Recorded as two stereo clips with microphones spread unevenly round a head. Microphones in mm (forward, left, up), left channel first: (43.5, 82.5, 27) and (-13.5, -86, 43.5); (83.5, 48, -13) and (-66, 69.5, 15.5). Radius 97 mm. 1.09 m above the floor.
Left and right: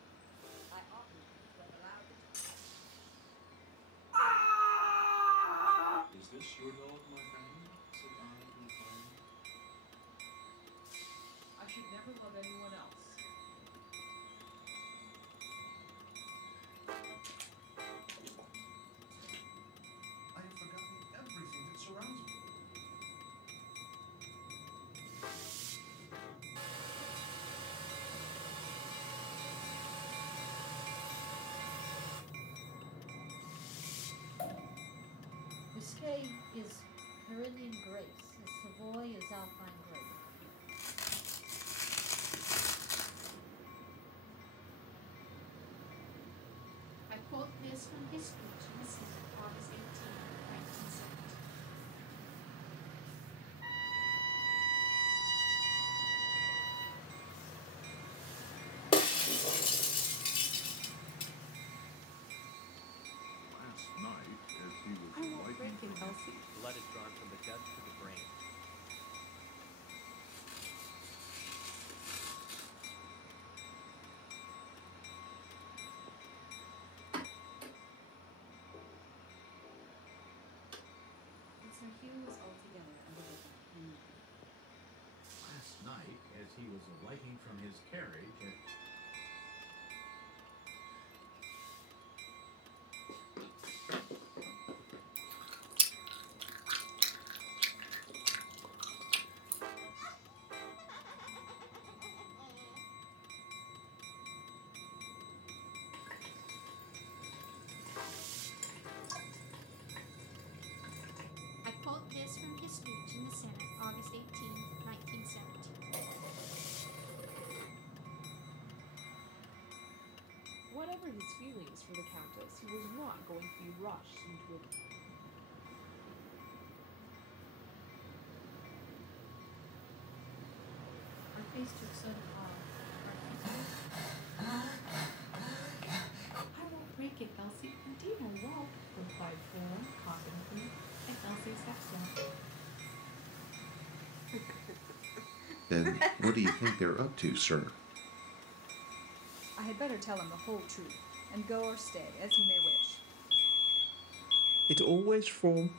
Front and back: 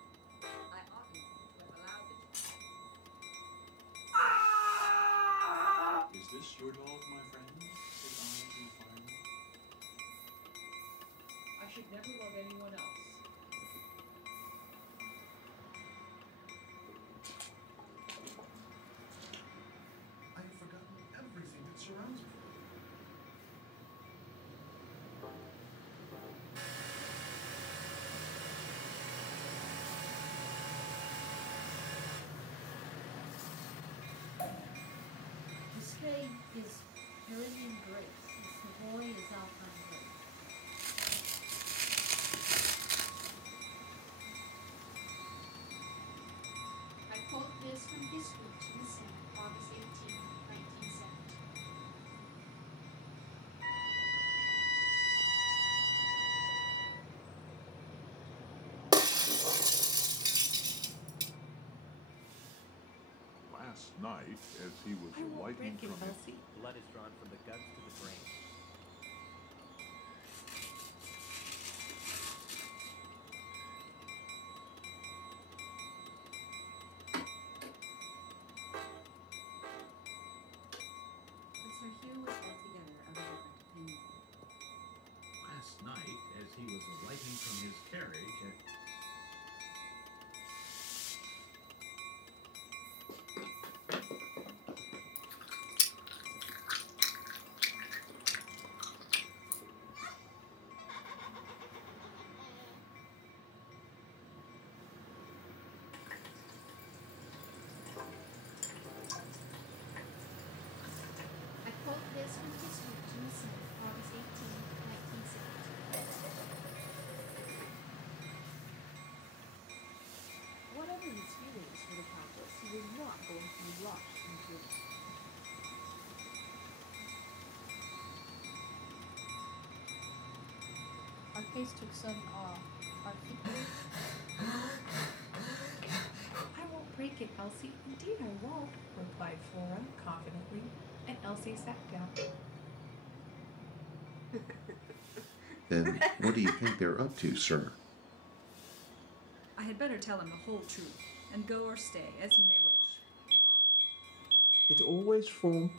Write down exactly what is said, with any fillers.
I often them aloud. Is this your dog, my friend? Said I to a friend. I should never love anyone else. I have forgotten everything that surrounds me. Escape is Meridian Grace, and Savoy is Alpine Lake. I quote this from History, Tennessee, August eighteenth, nineteen seventy. Last night, as he was alighting from his... Blood is drawn from the gut to the brain. Mister Hugh was altogether a little pain. Last night, as he was alighting from his carriage at... This from History, Tennessee, August eighteenth, nineteen seventy. Whatever his feelings for the Countess, he was not going to be rushed into it. Our face took sudden awe. Our I won't break it, Elsie. Indeed I won't, replied Flora confidently. And Elsie sat down. Then what do you think they're up to, sir? I had better tell him the whole truth, and go or stay, as he may wish. It always formed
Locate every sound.
0.7 s a woman speaking: 165° right, 1.0 m; by 2.2 s 155° right, 2 m
2.3 s cutlery clinking: 30° left, 4.5 m
4.1 s a scream: 170° right, 4 m
6.1 s a man speaking: 25° left, 3.5 m
11.6 s a woman speaking: 130° right, 3 m
17.2 s footsteps: 85° right, 1.4 m; by 19.4 s 175° right, 1.6 m
20.3 s a man speaking: 165° right, 4 m
26.6 s a hair dryer: 170° right, 1.4 m
34.4 s a pop: 5° left, 5.5 m
35.7 s a man speaking: straight behind, 2 m
40.7 s a crack: 145° left, 0.9 m
47.1 s a woman speaking: 150° right, 3.5 m
53.6 s a trumpet: 175° right, 2.5 m
58.9 s breaking glass: 130° left, 1.0 m
63.5 s a man speaking: 75° left, 0.6 m
65.1 s a woman speaking: straight ahead, 1.0 m
66.5 s a man speaking: 10° left, 0.5 m
70.2 s a crack: 30° left, 5 m
77.1 s a pop: 175° right, 1.8 m
81.6 s a woman speaking: 165° right, 1.9 m
85.4 s a man speaking: 175° right, 3.5 m
88.7 s a trumpet: 35° right, 1.8 m
93.1 s running footsteps: 20° left, 3 m; by 95.0 s 45° left, 2.5 m
95.2 s chewing: 50° right, 1.0 m
99.8 s laughter: 15° left, 4.5 m
105.9 s a running tap: 15° right, 2.5 m
111.6 s a woman speaking: 135° right, 1.2 m
115.9 s dishes clattering: 170° right, 4.5 m
120.7 s a woman speaking: 55° right, 0.7 m
124.7 s a bell: 20° right, 2.5 m
131.3 s a woman speaking: 55° left, 1.7 m
133.4 s breathing: 20° right, 3 m
136.5 s a woman speaking: 15° left, 1.8 m
142.2 s a cowbell: 150° right, 3 m
144.3 s laughter: 145° right, 1.3 m
145.7 s a man speaking: 145° right, 0.7 m
149.6 s a woman speaking: straight behind, 1.0 m
152.3 s a fire alarm: 170° left, 2 m
154.7 s a woman speaking: 70° right, 0.8 m